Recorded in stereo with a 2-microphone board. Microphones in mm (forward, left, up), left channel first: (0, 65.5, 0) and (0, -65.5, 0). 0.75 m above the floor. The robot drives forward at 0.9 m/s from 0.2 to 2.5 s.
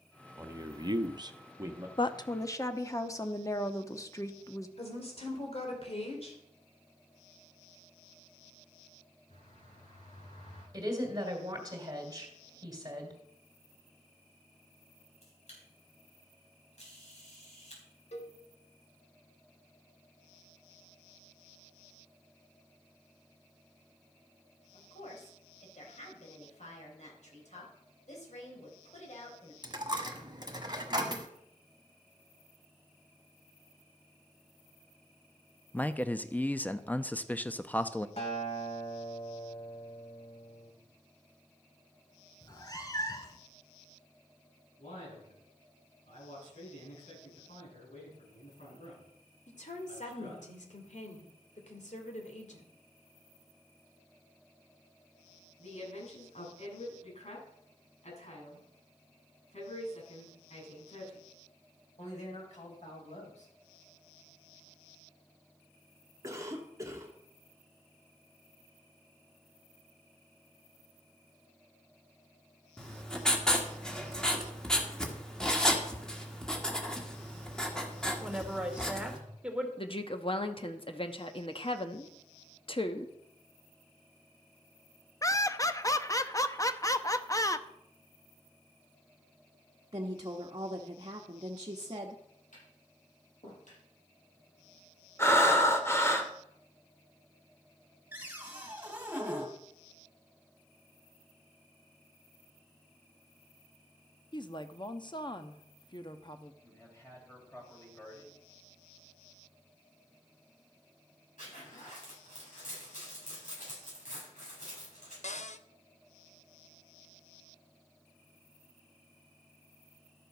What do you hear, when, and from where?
0.4 s a man speaking: 20° right (ahead or behind), 0.8 m
2.0 s a woman speaking: 40° left (ahead or behind), 0.6 m; by 4.7 s 25° left (ahead or behind), 0.9 m
4.8 s a woman speaking: 50° left (ahead or behind), 2.5 m
9.3 s a bird: 85° left, 7 m
10.7 s a woman speaking: 30° right (ahead or behind), 2.5 m
15.2 s a camera shutter: 60° left (ahead or behind), 4 m
18.1 s a cowbell: 55° left (ahead or behind), 1.6 m
24.7 s a woman speaking: 65° left (ahead or behind), 4 m
29.6 s a dropped coin: 35° right (ahead or behind), 1.3 m
35.7 s a man speaking: 10° left (ahead or behind), 0.5 m
38.2 s a guitar: 50° left (ahead or behind), 2 m
42.4 s a cat meowing: 30° left (ahead or behind), 1.0 m
44.8 s a man speaking: 80° left, 7 m
49.5 s a woman speaking: 70° left (ahead or behind), 2 m
55.6 s a woman speaking: 60° left (ahead or behind), 8 m
62.0 s a man speaking: 65° left (ahead or behind), 4.5 m
66.2 s a cough: 25° right (ahead or behind), 2 m
72.8 s writing: 5° left (ahead or behind), 1.6 m
78.2 s a woman speaking: 10° right (ahead or behind), 1.9 m
79.8 s a woman speaking: 45° left (ahead or behind), 0.9 m
85.2 s laughter: 25° left (ahead or behind), 0.6 m
89.9 s a woman speaking: 30° right (ahead or behind), 1.0 m
92.5 s tapping: 80° left, 7.5 m
95.2 s breathing: 20° left (ahead or behind), 1.1 m
98.1 s a cupboard door: 10° right (ahead or behind), 2 m
104.3 s a woman speaking: 35° left (ahead or behind), 0.8 m
106.6 s a man speaking: 20° left (ahead or behind), 3.5 m
111.4 s a zipper: 80° left, 6 m
115.2 s a cupboard door: 65° left (ahead or behind), 0.6 m